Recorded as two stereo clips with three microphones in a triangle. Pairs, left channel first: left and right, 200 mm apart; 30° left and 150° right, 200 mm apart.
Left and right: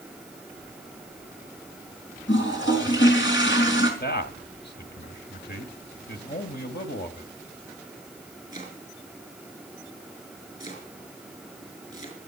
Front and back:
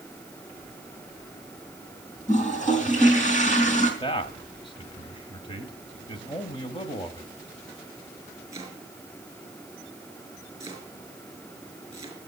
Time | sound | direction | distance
2.3 | a toilet flushing | 80° left | 4.5 m
4.0 | a man speaking | 90° left | 2 m
8.5 | chopping | 135° left | 6 m